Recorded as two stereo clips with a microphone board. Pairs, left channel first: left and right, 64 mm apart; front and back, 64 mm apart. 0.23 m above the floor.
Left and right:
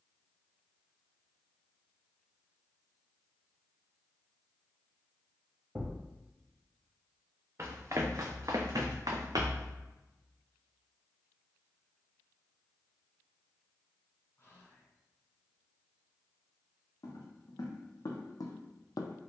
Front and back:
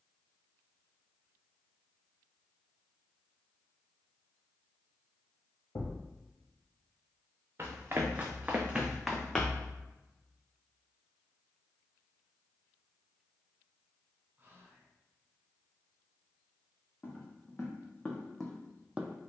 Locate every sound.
5.8 s a thud: 30° right, 1.0 m
7.6 s running footsteps: 130° right, 1.3 m; by 9.7 s 65° right, 0.9 m
14.4 s whispering: 130° left, 1.6 m
17.0 s footsteps: 70° left, 1.7 m; by 19.2 s 120° left, 0.5 m